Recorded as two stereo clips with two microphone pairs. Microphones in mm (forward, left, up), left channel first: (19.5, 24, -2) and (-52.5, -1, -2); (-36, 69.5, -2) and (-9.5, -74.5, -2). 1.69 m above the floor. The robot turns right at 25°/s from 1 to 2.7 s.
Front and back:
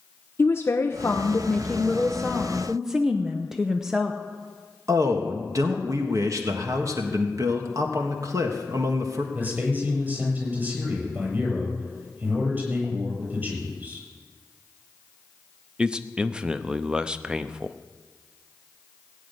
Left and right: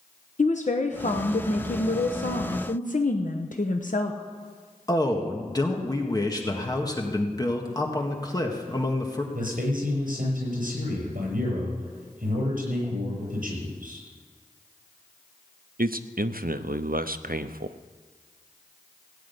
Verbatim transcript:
He was very fond of making little songs and singing them to himself. Oh, don't we wish the house had been built up on the cliff among the fir- Vespasian was sent into Syria by Nero in order to make war with the Jews. It's infinitely less painful.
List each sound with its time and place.
0.4 s a woman speaking: 75° left, 0.9 m; by 4.2 s 120° left, 0.9 m
4.9 s a man speaking: 160° left, 1.6 m
9.3 s a man speaking: 95° right, 8.5 m
15.8 s a man speaking: 85° right, 0.7 m